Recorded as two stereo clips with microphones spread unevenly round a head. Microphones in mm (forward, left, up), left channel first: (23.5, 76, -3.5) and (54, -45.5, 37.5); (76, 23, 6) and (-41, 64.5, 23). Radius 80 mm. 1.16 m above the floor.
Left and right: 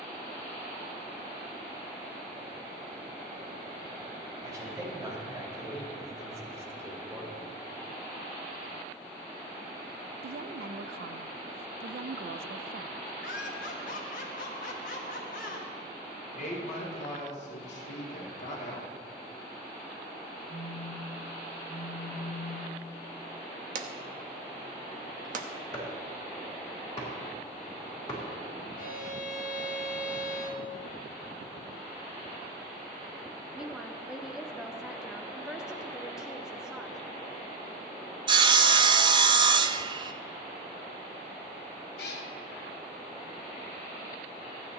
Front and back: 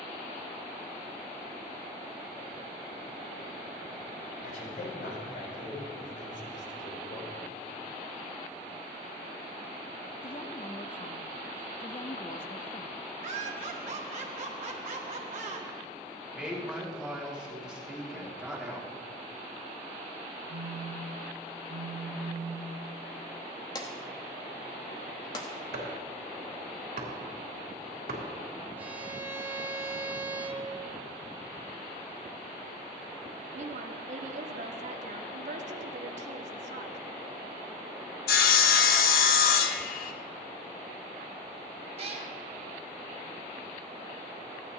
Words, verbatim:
The young men were five. The young boys were four. Eight months Kyle seems speak and got out. Meanwhile, Lady Isabel sat down and burst into bitter tears and sobbed.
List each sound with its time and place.
4.4 s a man speaking: 10° right, 5.5 m; by 7.3 s straight ahead, 2.5 m
10.2 s a woman speaking: 75° right, 0.5 m
13.2 s laughter: 140° left, 1.2 m
16.3 s a woman speaking: 75° left, 2.5 m
20.5 s a phone buzzing: 175° right, 0.9 m
23.8 s a drawer: 90° right, 0.9 m
25.7 s chopping: 175° left, 3 m
28.8 s a violin: 90° left, 1.2 m
33.5 s a woman speaking: 175° right, 0.7 m
38.3 s sawing: 35° right, 0.8 m
42.0 s a cat meowing: 130° left, 1.5 m